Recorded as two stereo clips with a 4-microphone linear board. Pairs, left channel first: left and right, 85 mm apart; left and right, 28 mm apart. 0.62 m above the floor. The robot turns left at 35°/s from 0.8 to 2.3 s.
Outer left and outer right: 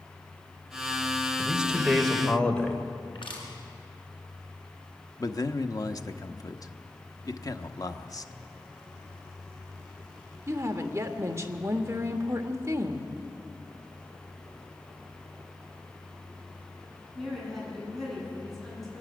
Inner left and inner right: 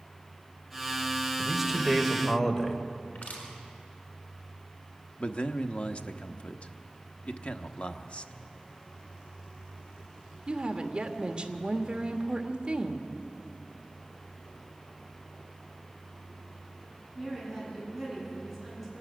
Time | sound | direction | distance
1.4 | a man speaking | 160° right | 2.5 m
3.1 | crushing | 80° left | 6.5 m
5.2 | a man speaking | 45° left (ahead or behind) | 0.9 m
10.5 | a woman speaking | 35° right (ahead or behind) | 1.3 m
17.1 | a woman speaking | centre (ahead or behind) | 8 m